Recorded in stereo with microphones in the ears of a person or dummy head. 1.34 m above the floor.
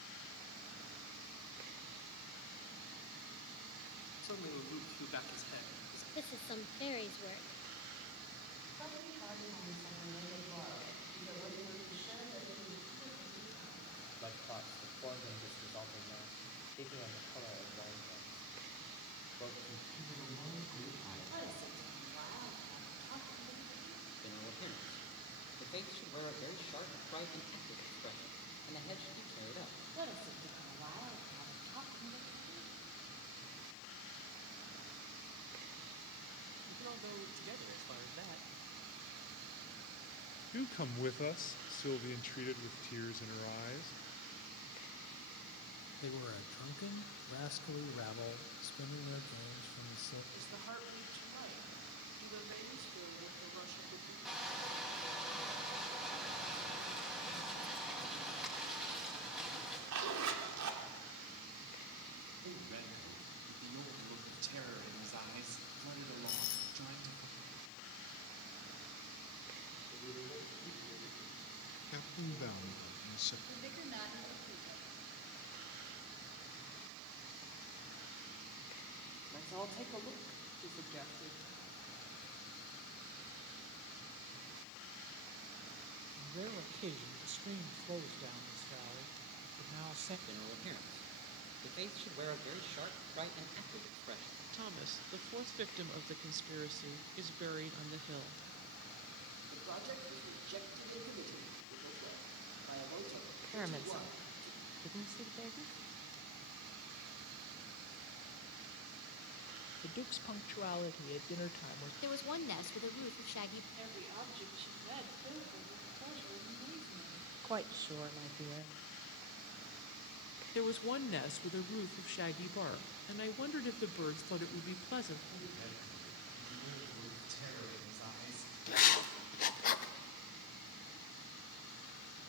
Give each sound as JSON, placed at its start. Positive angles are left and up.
{"t": 4.2, "sound": "a man speaking", "side_deg": 75, "distance_m": 2.0}
{"t": 6.2, "sound": "a woman speaking", "side_deg": 30, "distance_m": 0.6}
{"t": 8.8, "sound": "a woman speaking", "side_deg": -5, "distance_m": 8.0}
{"t": 14.2, "sound": "a man speaking", "side_deg": 15, "distance_m": 2.5}
{"t": 19.9, "sound": "a man speaking", "side_deg": 0, "distance_m": 8.5}
{"t": 21.3, "sound": "a woman speaking", "side_deg": -50, "distance_m": 4.5}
{"t": 24.2, "sound": "a man speaking", "side_deg": 30, "distance_m": 3.0}
{"t": 29.9, "sound": "a woman speaking", "side_deg": -20, "distance_m": 3.0}
{"t": 36.7, "sound": "a man speaking", "side_deg": -60, "distance_m": 1.2}
{"t": 40.5, "sound": "a man speaking", "side_deg": 40, "distance_m": 0.6}
{"t": 46.0, "sound": "a man speaking", "side_deg": 75, "distance_m": 0.6}
{"t": 50.3, "sound": "a woman speaking", "side_deg": -85, "distance_m": 2.5}
{"t": 54.2, "sound": "crushing", "side_deg": -5, "distance_m": 8.0}
{"t": 59.9, "sound": "a zipper", "side_deg": -85, "distance_m": 3.5}
{"t": 62.4, "sound": "a man speaking", "side_deg": -75, "distance_m": 2.5}
{"t": 66.3, "sound": "a doorbell", "side_deg": 45, "distance_m": 0.9}
{"t": 69.9, "sound": "a man speaking", "side_deg": 15, "distance_m": 6.5}
{"t": 71.9, "sound": "a man speaking", "side_deg": 55, "distance_m": 1.0}
{"t": 73.5, "sound": "a woman speaking", "side_deg": -45, "distance_m": 3.5}
{"t": 79.3, "sound": "a woman speaking", "side_deg": 5, "distance_m": 2.5}
{"t": 86.2, "sound": "a man speaking", "side_deg": -30, "distance_m": 1.0}
{"t": 90.3, "sound": "a man speaking", "side_deg": -35, "distance_m": 2.0}
{"t": 94.5, "sound": "a woman speaking", "side_deg": -40, "distance_m": 0.8}
{"t": 99.5, "sound": "a man speaking", "side_deg": -80, "distance_m": 3.0}
{"t": 103.5, "sound": "a woman speaking", "side_deg": -5, "distance_m": 0.9}
{"t": 109.8, "sound": "a woman speaking", "side_deg": 40, "distance_m": 0.6}
{"t": 112.0, "sound": "a woman speaking", "side_deg": 80, "distance_m": 0.8}
{"t": 113.8, "sound": "a woman speaking", "side_deg": -30, "distance_m": 3.0}
{"t": 117.4, "sound": "a woman speaking", "side_deg": -15, "distance_m": 1.0}
{"t": 120.5, "sound": "a woman speaking", "side_deg": 55, "distance_m": 0.9}
{"t": 125.3, "sound": "a man speaking", "side_deg": -70, "distance_m": 6.5}
{"t": 128.7, "sound": "writing", "side_deg": 40, "distance_m": 1.0}